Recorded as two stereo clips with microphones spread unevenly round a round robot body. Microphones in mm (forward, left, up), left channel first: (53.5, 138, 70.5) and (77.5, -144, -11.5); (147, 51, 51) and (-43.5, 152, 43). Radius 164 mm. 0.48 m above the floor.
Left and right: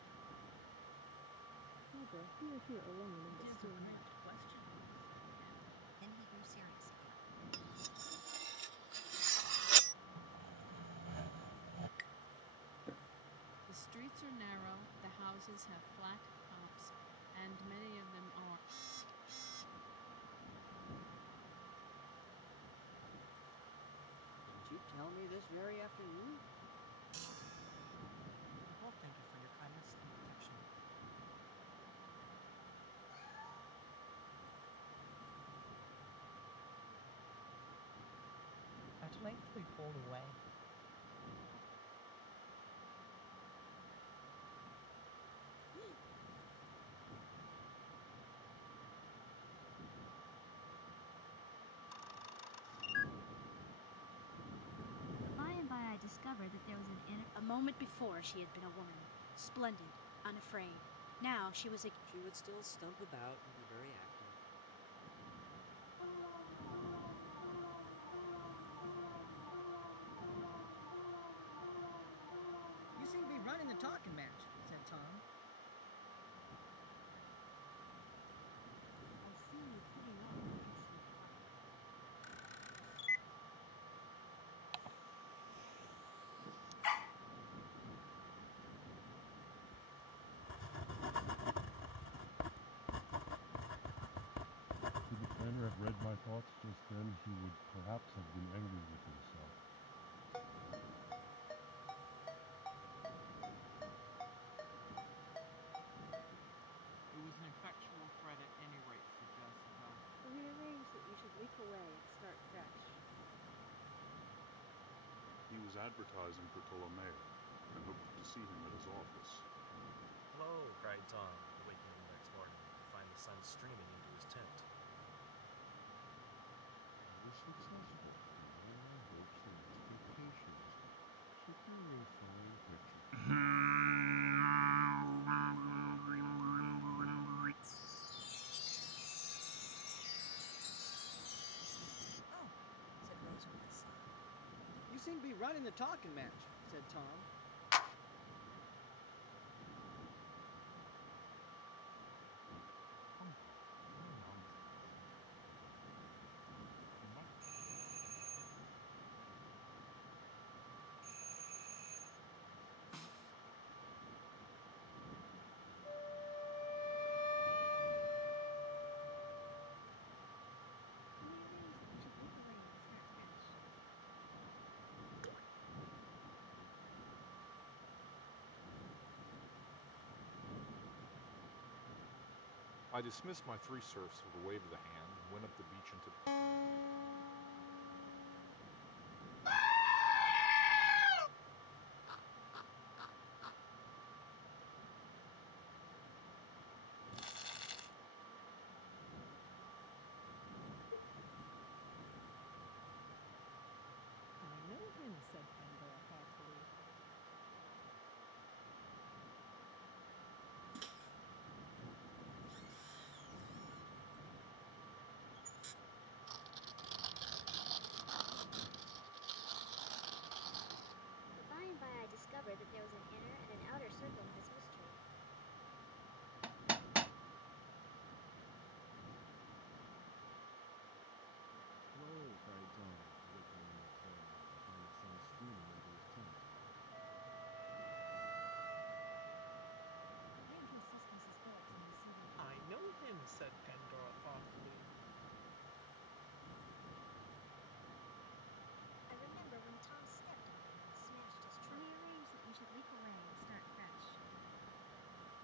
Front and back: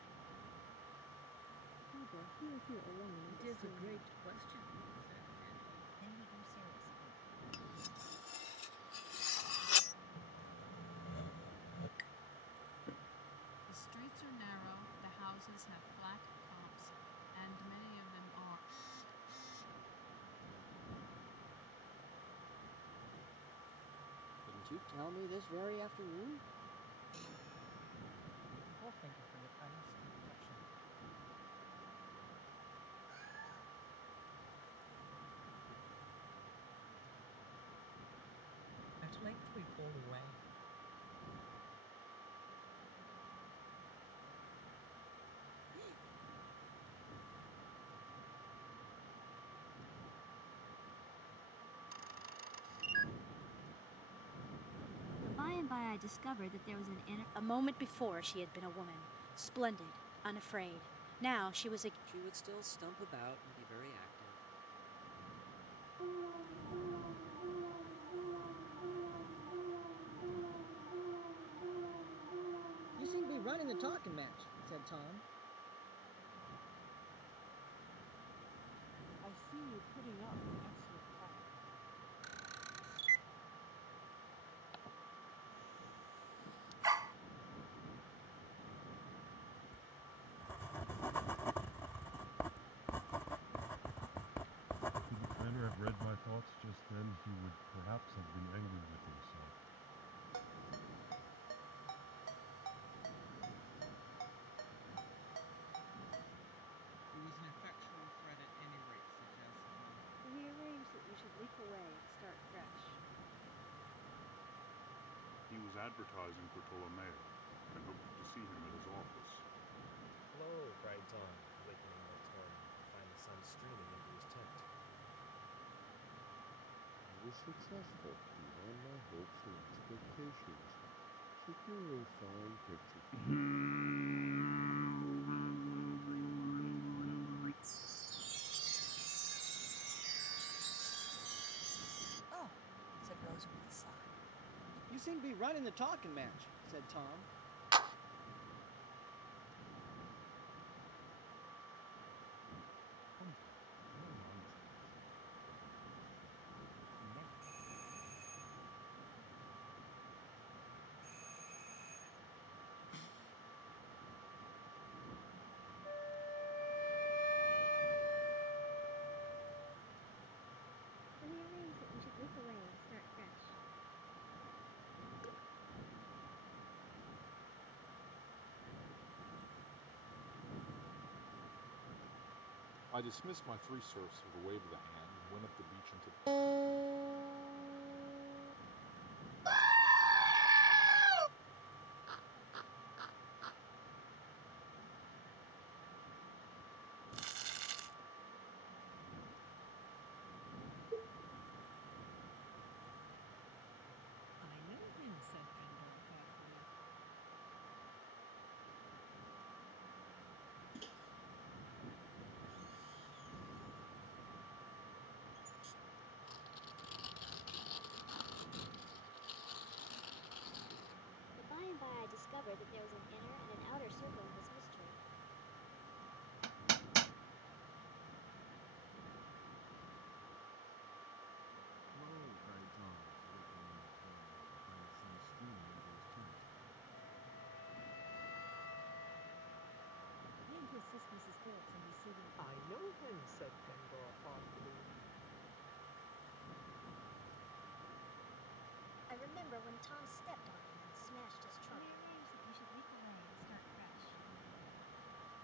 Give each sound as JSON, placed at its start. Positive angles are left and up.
{"t": 1.9, "sound": "a woman speaking", "azimuth_deg": -70}
{"t": 3.3, "sound": "a man speaking", "azimuth_deg": 110}
{"t": 6.0, "sound": "a woman speaking", "azimuth_deg": -95}
{"t": 7.5, "sound": "cutlery clinking", "azimuth_deg": -45}
{"t": 10.2, "sound": "sawing", "azimuth_deg": -70}
{"t": 12.0, "sound": "tapping", "azimuth_deg": 10}
{"t": 13.7, "sound": "a woman speaking", "azimuth_deg": -25}
{"t": 18.7, "sound": "a phone buzzing", "azimuth_deg": -80}
{"t": 24.5, "sound": "a man speaking", "azimuth_deg": 100}
{"t": 27.1, "sound": "a chime", "azimuth_deg": -115}
{"t": 28.7, "sound": "a man speaking", "azimuth_deg": -120}
{"t": 33.1, "sound": "a cat meowing", "azimuth_deg": 130}
{"t": 39.0, "sound": "a woman speaking", "azimuth_deg": -170}
{"t": 45.7, "sound": "a gasp", "azimuth_deg": 170}
{"t": 51.9, "sound": "a camera shutter", "azimuth_deg": 105}
{"t": 55.2, "sound": "a woman speaking", "azimuth_deg": 60}
{"t": 57.4, "sound": "a woman speaking", "azimuth_deg": 65}
{"t": 62.1, "sound": "a man speaking", "azimuth_deg": 165}
{"t": 66.0, "sound": "an alarm", "azimuth_deg": 95}
{"t": 73.0, "sound": "a man speaking", "azimuth_deg": 85}
{"t": 79.2, "sound": "a woman speaking", "azimuth_deg": 55}
{"t": 82.2, "sound": "a camera shutter", "azimuth_deg": 175}
{"t": 84.7, "sound": "footsteps", "azimuth_deg": -115}
{"t": 86.8, "sound": "a dog barking", "azimuth_deg": 75}
{"t": 89.7, "sound": "writing", "azimuth_deg": 50}
{"t": 95.1, "sound": "a man speaking", "azimuth_deg": 170}
{"t": 100.3, "sound": "a ringtone", "azimuth_deg": 180}
{"t": 107.1, "sound": "a woman speaking", "azimuth_deg": 10}
{"t": 110.2, "sound": "a woman speaking", "azimuth_deg": -130}
{"t": 115.5, "sound": "a man speaking", "azimuth_deg": -105}
{"t": 120.3, "sound": "a man speaking", "azimuth_deg": -80}
{"t": 127.0, "sound": "a man speaking", "azimuth_deg": 75}
{"t": 133.1, "sound": "singing", "azimuth_deg": -100}
{"t": 137.6, "sound": "a chime", "azimuth_deg": 140}
{"t": 142.3, "sound": "a woman speaking", "azimuth_deg": 60}
{"t": 144.9, "sound": "a man speaking", "azimuth_deg": 160}
{"t": 147.7, "sound": "a clap", "azimuth_deg": 85}
{"t": 153.2, "sound": "a man speaking", "azimuth_deg": 125}
{"t": 157.4, "sound": "a doorbell", "azimuth_deg": -145}
{"t": 162.9, "sound": "a snare drum", "azimuth_deg": 0}
{"t": 165.8, "sound": "a flute", "azimuth_deg": 30}
{"t": 171.2, "sound": "a woman speaking", "azimuth_deg": 70}
{"t": 175.2, "sound": "dripping", "azimuth_deg": -95}
{"t": 182.9, "sound": "a man speaking", "azimuth_deg": -155}
{"t": 186.3, "sound": "a guitar", "azimuth_deg": 90}
{"t": 189.4, "sound": "a scream", "azimuth_deg": 80}
{"t": 192.1, "sound": "a clap", "azimuth_deg": 140}
{"t": 197.1, "sound": "crumpling", "azimuth_deg": 175}
{"t": 200.9, "sound": "a cowbell", "azimuth_deg": 80}
{"t": 204.4, "sound": "a woman speaking", "azimuth_deg": 180}
{"t": 210.8, "sound": "a microwave", "azimuth_deg": -135}
{"t": 216.3, "sound": "tearing paper", "azimuth_deg": -70}
{"t": 221.4, "sound": "a woman speaking", "azimuth_deg": 30}
{"t": 226.4, "sound": "hammering", "azimuth_deg": -170}
{"t": 231.9, "sound": "a man speaking", "azimuth_deg": -160}
{"t": 236.9, "sound": "a flute", "azimuth_deg": -15}
{"t": 240.5, "sound": "a woman speaking", "azimuth_deg": 120}
{"t": 242.4, "sound": "a woman speaking", "azimuth_deg": -105}
{"t": 249.1, "sound": "a woman speaking", "azimuth_deg": 60}
{"t": 251.7, "sound": "a woman speaking", "azimuth_deg": -40}